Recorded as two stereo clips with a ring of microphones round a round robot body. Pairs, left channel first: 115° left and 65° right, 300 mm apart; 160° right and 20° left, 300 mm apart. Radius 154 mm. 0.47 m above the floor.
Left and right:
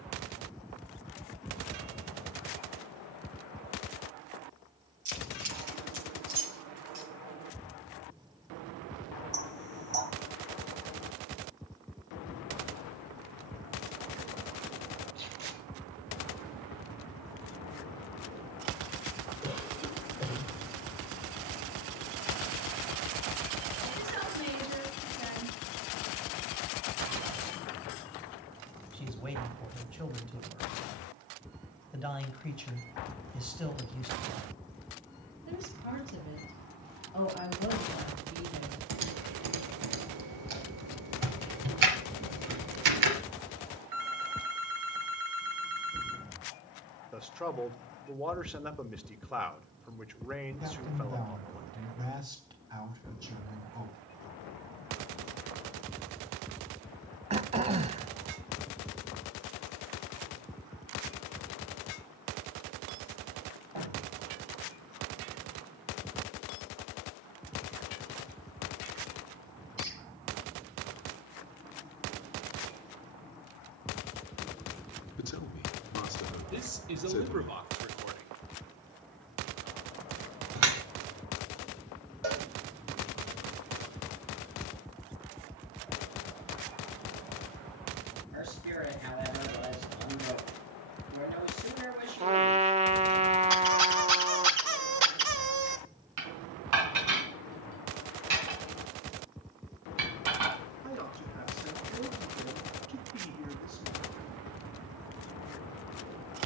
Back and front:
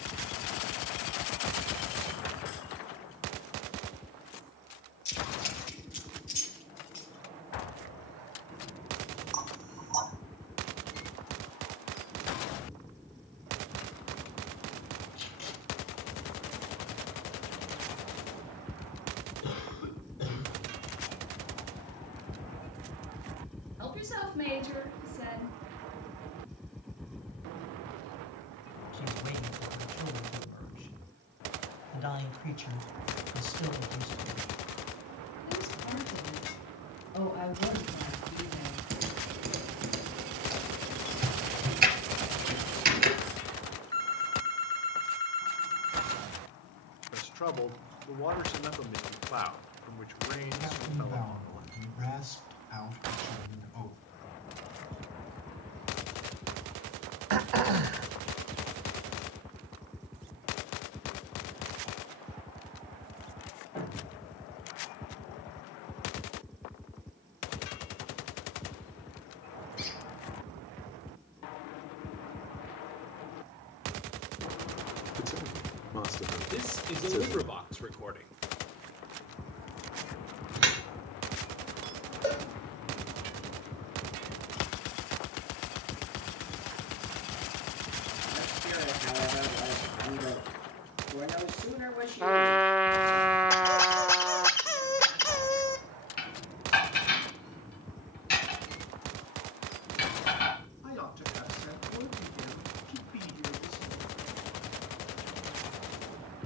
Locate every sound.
5.0 s keys jangling: 100° right, 8.5 m; by 7.1 s 85° right, 7.5 m
9.3 s knocking: 15° right, 2 m
15.2 s tape being pulled: 95° right, 9.5 m
19.4 s a cough: 150° right, 3 m
23.8 s a woman speaking: 60° right, 7 m
28.9 s a man speaking: 155° right, 3.5 m
35.5 s a woman speaking: 100° right, 9.5 m
38.9 s typing on a keyboard: 40° right, 3 m
43.9 s a phone ringing: 80° right, 2.5 m
47.1 s a man speaking: 155° right, 1.4 m
50.6 s a man speaking: 145° right, 3 m
57.3 s throat clearing: straight ahead, 0.5 m
63.8 s a thud: 85° right, 4.5 m
69.8 s a squeak: 95° right, 9.5 m
75.2 s a man speaking: 125° left, 1.1 m
76.5 s a man speaking: 70° right, 1.8 m
80.5 s dripping: 30° right, 1.3 m
82.2 s a cowbell: 75° right, 7 m
88.3 s a man speaking: 60° right, 6.5 m
92.2 s a trumpet: 55° right, 0.7 m
93.5 s a squeak: 75° right, 1.4 m
96.2 s dishes clattering: 95° right, 4 m
100.8 s a man speaking: 115° right, 7.5 m